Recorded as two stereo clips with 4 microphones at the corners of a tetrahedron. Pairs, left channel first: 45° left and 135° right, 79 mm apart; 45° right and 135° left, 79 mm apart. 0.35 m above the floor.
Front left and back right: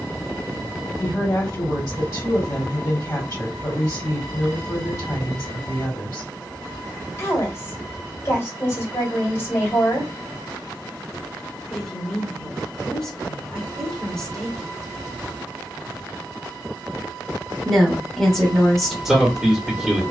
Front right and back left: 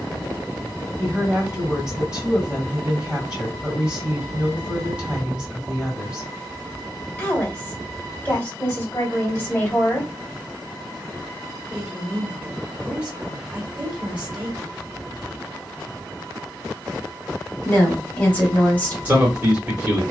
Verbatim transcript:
He heard afterwards that two of them had been captured, but received no further tidings of the others. Alice, gasped Missus Gregory in dismayed horror. If you mean Cole Grimsby, I think you're mistaken. No, answered Norris. Some of these peculiar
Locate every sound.
1.0 s a woman speaking: 65° left, 1.7 m
7.2 s a woman speaking: 15° left, 1.8 m
11.7 s a woman speaking: 110° left, 1.1 m
17.6 s a woman speaking: 35° right, 1.1 m
19.1 s a man speaking: 150° left, 0.8 m